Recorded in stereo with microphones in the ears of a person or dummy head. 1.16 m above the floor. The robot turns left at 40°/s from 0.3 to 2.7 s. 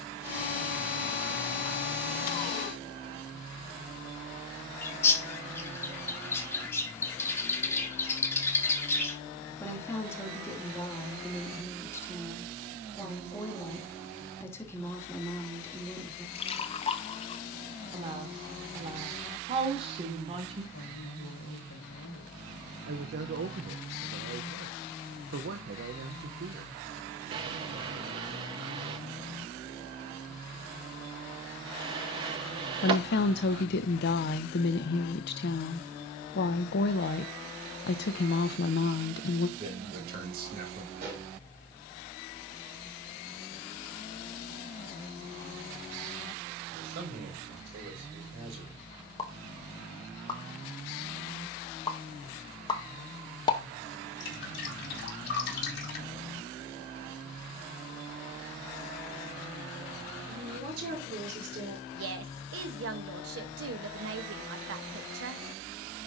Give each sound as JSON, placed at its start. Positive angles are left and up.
{"t": 4.8, "sound": "a bird", "side_deg": 10, "distance_m": 1.0}
{"t": 9.6, "sound": "a woman speaking", "side_deg": 10, "distance_m": 2.5}
{"t": 16.4, "sound": "a splash", "side_deg": 25, "distance_m": 0.5}
{"t": 17.9, "sound": "a woman speaking", "side_deg": -30, "distance_m": 1.6}
{"t": 20.7, "sound": "a woman speaking", "side_deg": 85, "distance_m": 2.0}
{"t": 22.9, "sound": "a man speaking", "side_deg": -65, "distance_m": 0.7}
{"t": 27.3, "sound": "a drawer", "side_deg": -30, "distance_m": 0.6}
{"t": 32.8, "sound": "a woman speaking", "side_deg": 50, "distance_m": 0.6}
{"t": 39.6, "sound": "a man speaking", "side_deg": -60, "distance_m": 2.5}
{"t": 41.0, "sound": "a pop", "side_deg": -65, "distance_m": 3.0}
{"t": 46.7, "sound": "a man speaking", "side_deg": -75, "distance_m": 5.5}
{"t": 49.2, "sound": "a pop", "side_deg": 25, "distance_m": 0.7}
{"t": 54.2, "sound": "dripping", "side_deg": 65, "distance_m": 4.0}
{"t": 60.3, "sound": "a woman speaking", "side_deg": -65, "distance_m": 4.0}
{"t": 61.9, "sound": "a woman speaking", "side_deg": -75, "distance_m": 1.0}